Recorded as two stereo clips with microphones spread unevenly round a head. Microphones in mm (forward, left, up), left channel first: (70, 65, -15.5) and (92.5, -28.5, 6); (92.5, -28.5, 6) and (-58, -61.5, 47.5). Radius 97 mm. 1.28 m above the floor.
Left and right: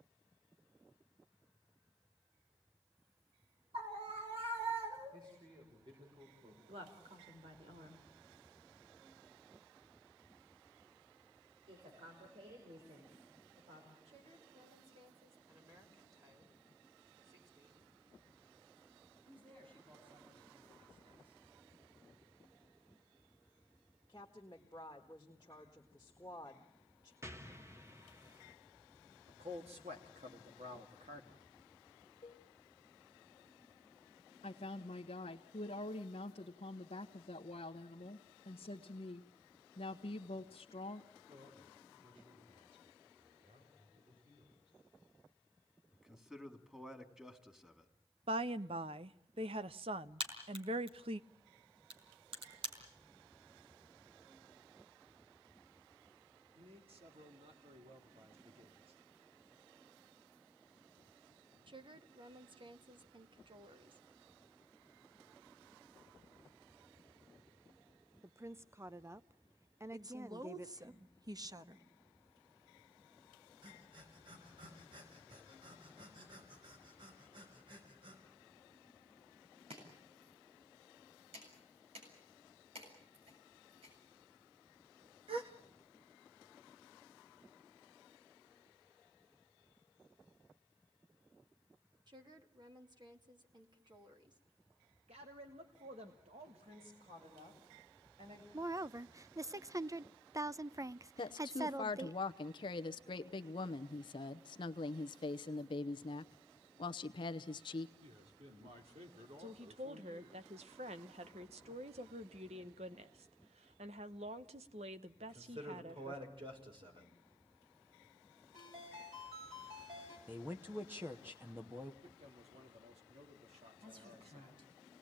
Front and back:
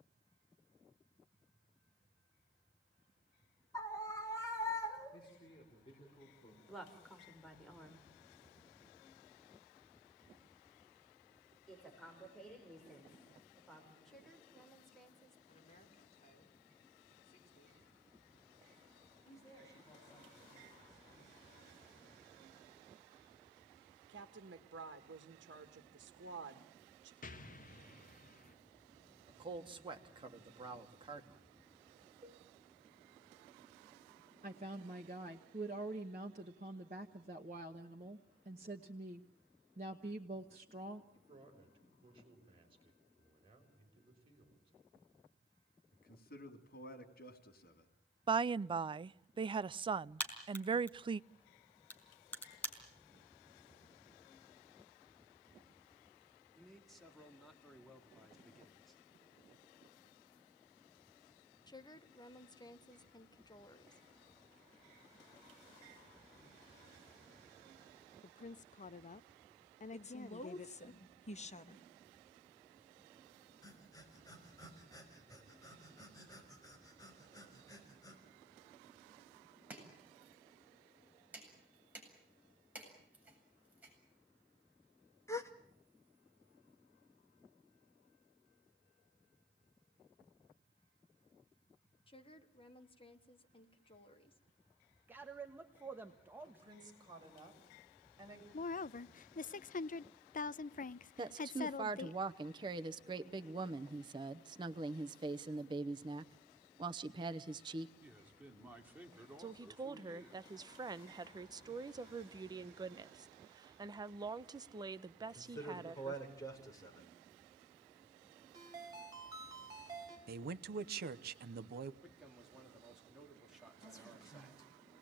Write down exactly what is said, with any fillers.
History of the biblical book. Bluff caught him by the arm. It's a complicated reason. Bob. Triggered demonstrances on American title. sixteen. Who's there? Captain McBride was in charge of the squad. A cold sweat covered the brow of the cardinal. I found my guide, who had already mounted upon the back of that wild animal, and said to me, "Now be both strong." Consider the poetic justice of it. By and by, they had a son, and very ple- We made several not very well devised beginnings. Triggered remonstrances and cajoleries. The prince caught it up, and it's again loathsome. Davidson. He shuddered. Triggered remonstrances and cajoleries. Gather and look for them. Dog prince caught it up. Moreover, the six hundred thousand francs That's had too settled far the... to walk and carry this great big woman, he said, snuggling his face in the baby's neck, while she patted his cheek. Been my favorite so he told her that his friend had heard stories of her beauty and goodness, and had longed to slay the best Consider he had of her. Consider the poetic justice of it. They went to a church, and the boy... Whitcomb was one of the most notable shots on our side.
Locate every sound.
3.7 s a scream: 55° right, 3.5 m
5.1 s a man speaking: 45° right, 6 m
6.7 s a woman speaking: 75° right, 5 m
11.7 s a woman speaking: 75° right, 5 m
14.1 s a woman speaking: 75° right, 3.5 m
15.5 s a woman speaking: 30° right, 5 m
19.2 s a man speaking: 55° right, 8.5 m
24.1 s a woman speaking: straight behind, 1.5 m
27.2 s an explosion: 15° right, 1.5 m
29.3 s a man speaking: 110° right, 2.5 m
32.2 s dishes clattering: 145° left, 1.0 m
34.4 s a woman speaking: 135° left, 1.0 m
41.1 s a man speaking: 115° right, 5.5 m
45.9 s a man speaking: 5° left, 3 m
48.3 s a woman speaking: 105° right, 0.5 m
50.2 s a crack: 70° right, 4 m
56.5 s a man speaking: 80° right, 2 m
61.7 s a woman speaking: 45° right, 1.2 m
68.2 s a woman speaking: 10° right, 0.5 m
69.9 s a woman speaking: 30° right, 1.3 m
73.6 s breathing: 55° right, 5.5 m
79.7 s chopping: 90° right, 7.5 m
85.3 s a gasp: 55° right, 2 m
92.1 s a woman speaking: 35° right, 3 m
95.1 s a man speaking: 90° right, 1.5 m
96.5 s a woman speaking: 105° right, 6.5 m
98.5 s a woman speaking: 25° right, 0.6 m
101.2 s a woman speaking: 125° left, 0.8 m
108.0 s a man speaking: 90° right, 3 m
109.4 s a woman speaking: 100° right, 0.8 m
115.2 s a man speaking: 55° right, 6 m
118.5 s a ringtone: 105° right, 5 m
120.3 s a man speaking: 160° right, 0.9 m
122.0 s a man speaking: 80° right, 3.5 m
123.8 s a woman speaking: 55° right, 7 m